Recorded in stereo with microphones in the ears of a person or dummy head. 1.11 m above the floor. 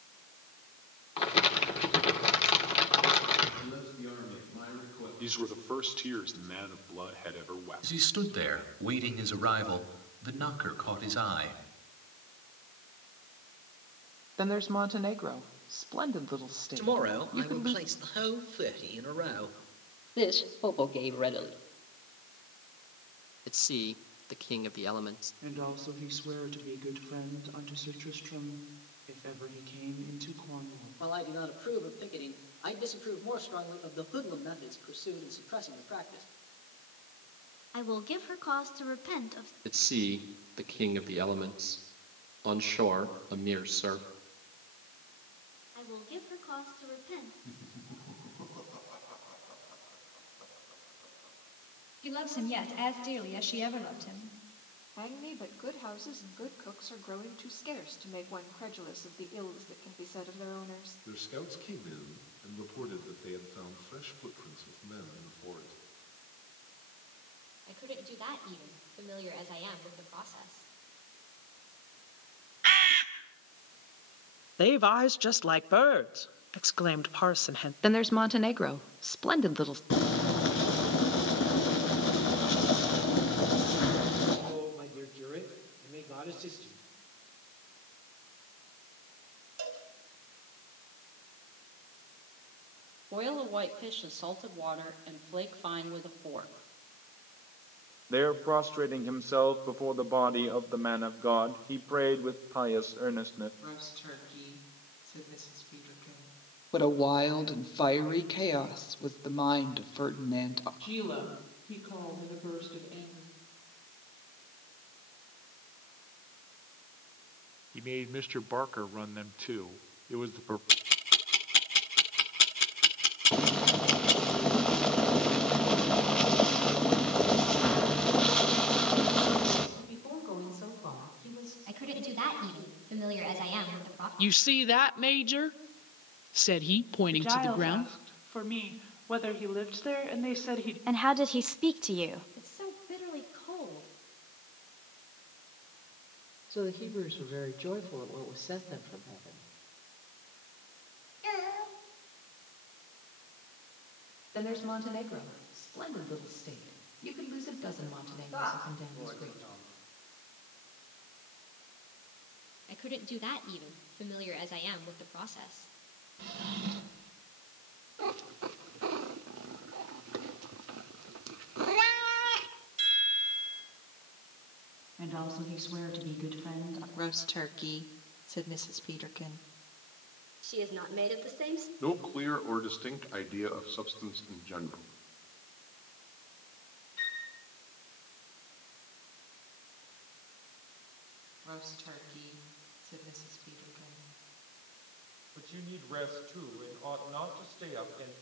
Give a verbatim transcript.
These were the first tears the man of blood had ever wept. As he stood there, waiting his arrival, the knocker caught his eye. Then there's Montenegro. Splendid little state. Tomorrow you I will lose... place the whole thirty in a row. This Popo gave readily. At sea, the king of the elements. And also he sware to be a good friend unto Sir Tristram, if ever he came into Cornwall. While I do not approve of picketing, I disapprove more strongly of the hoodlum methods pursued in suppressing the practice. I will give her cause to repent of... At sea, the king of the elements. On shore, a mere serf. I will give her cause to repent. He loves him yet as dearly as she ever loved him. Hang me, but good houses and good cooks are growing too scarce to make one credulous of the ills that can be said of their owners. Their scouts came in and reported that they had found fresh footprints of men in the forest. I couldn't do that even, familiar as I am with the process. They've eyes just like birds, exclaimed Parson Hen. Then there's Montenegro. Splendid little... Assist you. Boil a whitefish in salted water and flake fine with a fork. There, prostrating himself before the body of the man of God, he prayed with pious earnestness. Roast turkey, said Missus Peterkin. What a wild and fiery chaos was the mind of Ferdinand. Sheila, he called in a burst of anger. He made Mister Barker run them too. It was the purpose. Before going so far, he was... I couldn't do that even, familiar as I am with the process. You see that, Major? Said he, pointing Giles to the ground. Asked for me whether he lived there, and they said he... And how did he speak to you? It's so bitterly cold. So the Hebrews were very joyful at what was sent them from heaven. Then there's Montenegro. Splendid little state. You could lose a dozen Montenegros ah, up and down this road. I couldn't do that even, familiar as I am with the process. And also he sware to be good friend. Roast turkey, said Missus Peterkin. She is not made of the same... No clear or distinct idea of substance in general. Roast turkey, said Missus Peterkin. But you need rest too, and ought not to stay up and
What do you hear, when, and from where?
1.2 s crumpling: 40° left (ahead or behind), 3 m
3.6 s a man speaking: 60° left (ahead or behind), 7.5 m
5.2 s a man speaking: 15° right (ahead or behind), 2.5 m
7.8 s a man speaking: 65° right (ahead or behind), 2.5 m
14.4 s a woman speaking: 30° right (ahead or behind), 1.4 m
16.8 s a man speaking: 40° right (ahead or behind), 2 m
20.2 s a man speaking: 35° left (ahead or behind), 1.8 m
23.5 s a man speaking: 70° left (ahead or behind), 0.8 m
25.4 s a woman speaking: 65° right (ahead or behind), 3.5 m
31.0 s a man speaking: 65° left (ahead or behind), 3 m
37.7 s a woman speaking: 70° left (ahead or behind), 1.6 m
39.6 s a man speaking: 55° right (ahead or behind), 1.4 m
45.8 s a woman speaking: 50° left (ahead or behind), 4.5 m
47.4 s laughter: 80° left, 9 m
52.0 s a woman speaking: 55° left (ahead or behind), 7.5 m
55.0 s a woman speaking: 15° left (ahead or behind), 2.5 m
61.0 s a man speaking: 75° left (ahead or behind), 5 m
67.7 s a woman speaking: 35° right (ahead or behind), 3.5 m
72.6 s a bird: 40° right (ahead or behind), 1.1 m
74.6 s a woman speaking: 65° left (ahead or behind), 0.5 m
77.8 s a woman speaking: 10° left (ahead or behind), 0.6 m
79.9 s boiling: 65° left (ahead or behind), 3 m
84.5 s a man speaking: 15° right (ahead or behind), 4 m
89.6 s a cowbell: 75° right (ahead or behind), 5 m
93.1 s a woman speaking: 40° right (ahead or behind), 2.5 m
98.1 s a man speaking: 25° right (ahead or behind), 1.3 m
103.6 s a woman speaking: 55° left (ahead or behind), 9.5 m
106.7 s a woman speaking: 30° left (ahead or behind), 1.7 m
110.8 s a woman speaking: 20° left (ahead or behind), 9.5 m
117.7 s a man speaking: 5° right (ahead or behind), 0.8 m
120.7 s ticking: 50° left (ahead or behind), 1.6 m
123.3 s boiling: 5° right (ahead or behind), 1.3 m
129.8 s a woman speaking: 45° left (ahead or behind), 5 m
131.7 s a woman speaking: 50° right (ahead or behind), 8 m
134.2 s a woman speaking: 45° left (ahead or behind), 0.5 m
137.1 s a woman speaking: 5° right (ahead or behind), 2.5 m
140.9 s a woman speaking: 15° right (ahead or behind), 0.6 m
142.4 s a woman speaking: 35° left (ahead or behind), 2.0 m
146.5 s a woman speaking: 25° left (ahead or behind), 2 m
151.2 s a child speaking: 65° left (ahead or behind), 4 m
154.3 s a woman speaking: 60° left (ahead or behind), 5 m
158.3 s a man speaking: 5° left (ahead or behind), 7.5 m
162.7 s a woman speaking: 45° left (ahead or behind), 1.6 m
166.2 s a drawer: 45° right (ahead or behind), 1.6 m
168.0 s a cat meowing: 60° right (ahead or behind), 1.1 m
172.8 s a chime: 45° right (ahead or behind), 7 m
175.0 s a woman speaking: 15° right (ahead or behind), 7.5 m
177.0 s a woman speaking: 25° left (ahead or behind), 1.1 m
180.4 s a woman speaking: 75° right (ahead or behind), 3 m
181.8 s a man speaking: centre (ahead or behind), 2 m
187.0 s a flute: 65° left (ahead or behind), 8 m
191.4 s a woman speaking: 35° right (ahead or behind), 8.5 m
195.3 s a woman speaking: 40° right (ahead or behind), 6 m